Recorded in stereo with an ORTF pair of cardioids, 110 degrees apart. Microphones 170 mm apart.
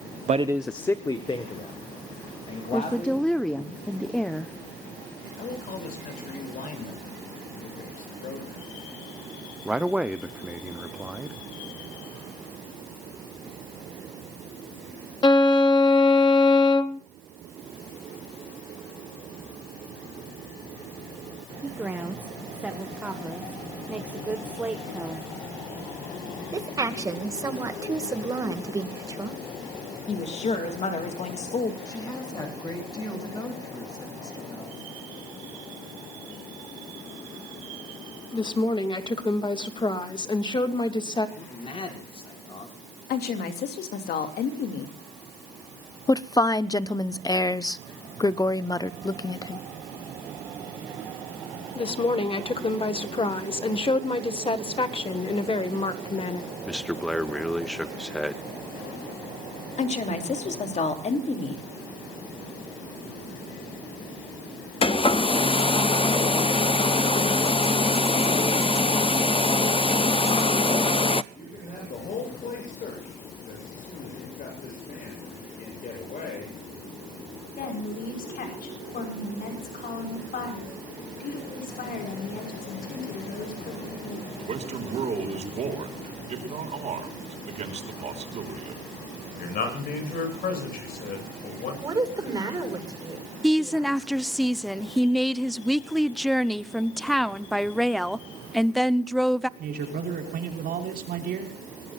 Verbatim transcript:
But it is a sickly thing to them. And there's a delirium in the air. I will call this measure alignment. Right away, the Canadian replied. The ground, set with copper, makes a good slate color. This action is somewhat too sublime to be natural. He was sure his mother was going to school. She has had a great deal to go through, said Mister Jones. This morning I took them by surprise and showed my deception. Manners, I thought. I'm sure my sisters must all envy me. What fine gentleman's airs, Grigori muttered, looking at him. This morning I took them by surprise and showed my dissatisfaction in a very marked manner. Mister Blair merely shook his head. I'm sure my sisters must all envy me. You can have the whole place searched. As soon as you've got this man, he can't get away. Then the leaves catch, forming an immense column of fire, beautifully spired on the edges and tinted in rose purple. Western world is born, if not armed, against the possibility of. You're not in danger at present, she said. Well, what? What is the matter with you? Season after season, he made his weekly journey from town by rail, and then drove out. Is your brother acquainted with all this, my dear?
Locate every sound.
0.3 s a man speaking: 45° right, 0.6 m; by 3.7 s 45° left, 5 m
2.7 s a woman speaking: 5° left, 1.0 m
5.4 s a man speaking: 55° left, 7.5 m
9.7 s a man speaking: 10° right, 0.7 m
15.2 s a violin: 25° left, 0.9 m
21.6 s a woman speaking: 10° right, 1.5 m
26.5 s a woman speaking: 20° right, 2 m
30.1 s a woman speaking: 40° left, 3 m
31.9 s a woman speaking: 20° left, 8 m
38.3 s a woman speaking: 25° left, 2.5 m
41.4 s a man speaking: 35° left, 6.5 m
43.1 s a woman speaking: 65° left, 2.5 m
46.1 s a woman speaking: 20° left, 1.0 m
51.8 s a woman speaking: 30° left, 1.8 m
56.6 s a man speaking: 5° left, 1.8 m
59.8 s a woman speaking: 45° left, 3 m
64.8 s a hair dryer: 35° left, 0.5 m
71.3 s a man speaking: 50° left, 8.5 m
77.6 s a woman speaking: 60° left, 5 m
84.4 s a man speaking: 45° right, 6.5 m
89.3 s a man speaking: 60° left, 7.5 m
91.8 s a woman speaking: 20° right, 7 m
93.4 s a woman speaking: straight ahead, 0.8 m
99.6 s a man speaking: 65° right, 5 m